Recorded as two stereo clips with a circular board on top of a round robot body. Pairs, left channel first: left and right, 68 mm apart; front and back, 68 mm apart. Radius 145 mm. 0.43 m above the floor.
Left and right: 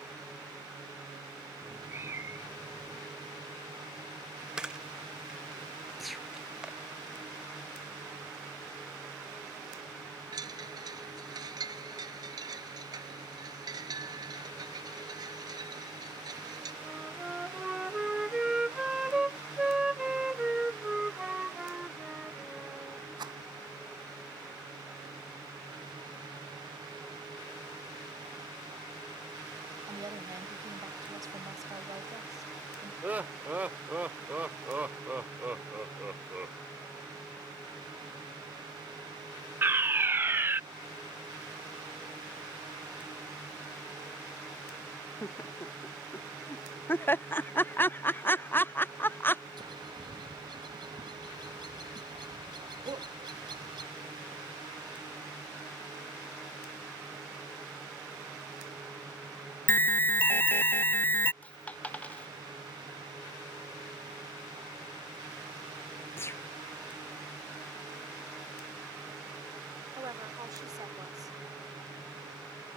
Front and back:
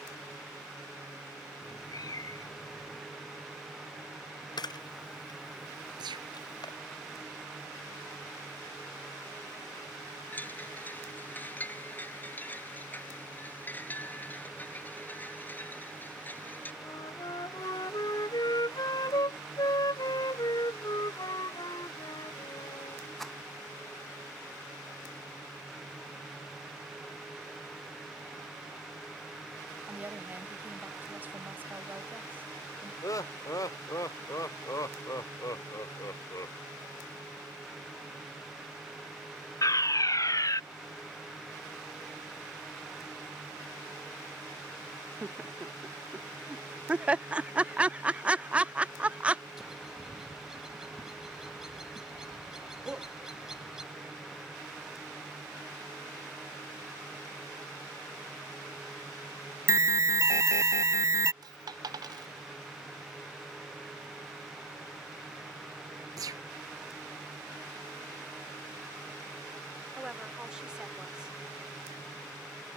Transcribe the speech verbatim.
On the other hand, he came back to us from Moscow well dressed. However, all she said was,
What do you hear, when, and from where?
1.6 s a cat meowing: 35° right
4.6 s a camera shutter: 10° right
6.0 s a gunshot: straight behind
10.3 s a chime: 65° right
16.8 s a flute: 10° right
23.2 s a rattle: 85° right
29.9 s a woman speaking: 120° right
33.0 s laughter: 25° right
39.6 s a fire alarm: 35° right
45.2 s laughter: 120° left
49.6 s a bird: 100° right
52.9 s a shout: 100° right
59.7 s an alarm: 145° left
61.4 s a dropped coin: 160° left
66.2 s a gunshot: 145° left
70.0 s a woman speaking: 105° right